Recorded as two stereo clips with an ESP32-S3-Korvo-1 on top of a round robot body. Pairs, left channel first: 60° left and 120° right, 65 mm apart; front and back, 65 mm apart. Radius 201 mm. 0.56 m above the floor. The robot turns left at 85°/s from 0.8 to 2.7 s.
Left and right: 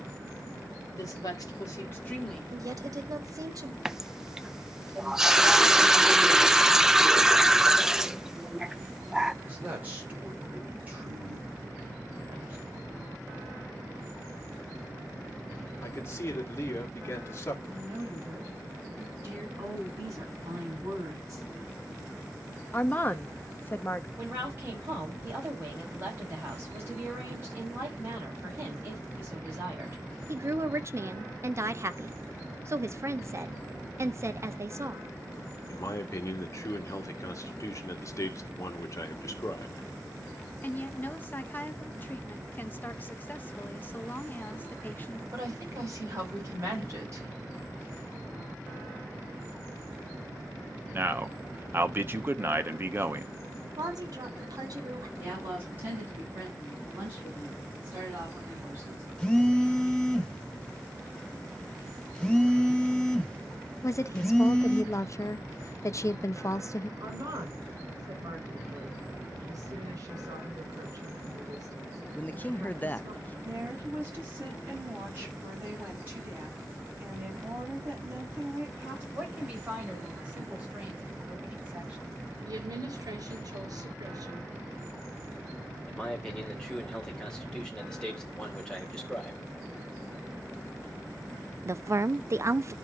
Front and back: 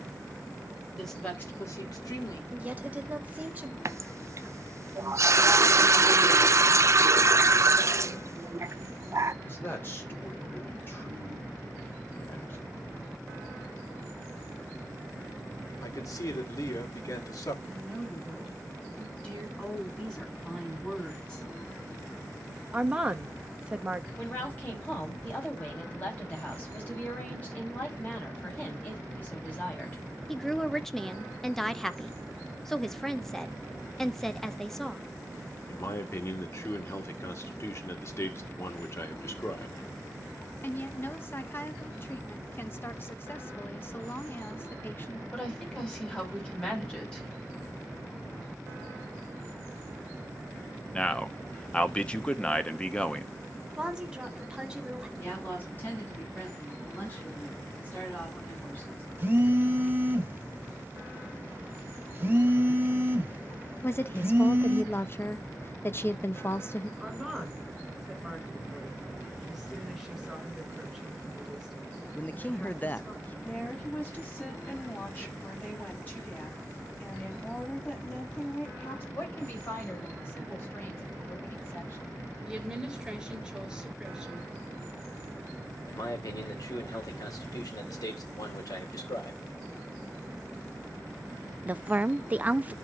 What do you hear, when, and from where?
0.9 s a woman speaking: 95° left, 3 m; by 2.4 s 30° right, 3 m
2.5 s a woman speaking: 105° right, 1.7 m; by 3.8 s 120° right, 1.7 m
3.9 s a running tap: 160° left, 0.6 m
9.4 s a man speaking: 55° right, 3.5 m
15.8 s a man speaking: 15° left, 2.5 m
17.7 s a woman speaking: 75° right, 6 m
19.6 s a woman speaking: 80° right, 8 m
22.7 s a woman speaking: 110° left, 0.9 m
24.2 s a woman speaking: 65° right, 5 m
30.3 s a woman speaking: 85° right, 1.1 m
35.7 s a man speaking: 35° left, 1.9 m
40.6 s a woman speaking: 20° left, 1.2 m
45.3 s a woman speaking: 75° right, 5.5 m
50.9 s a man speaking: 70° right, 1.1 m
53.8 s a woman speaking: 100° right, 3 m
55.2 s a woman speaking: 60° right, 6.5 m
59.2 s a phone buzzing: 135° left, 1.5 m
63.8 s a woman speaking: 40° left, 0.9 m
67.0 s a woman speaking: 90° right, 4.5 m
72.1 s a man speaking: 30° left, 0.7 m
73.5 s a woman speaking: 65° right, 7 m
79.1 s a woman speaking: 55° right, 4.5 m
82.5 s a woman speaking: 100° right, 3 m
85.9 s a man speaking: 20° right, 3 m
91.7 s a woman speaking: 125° right, 0.7 m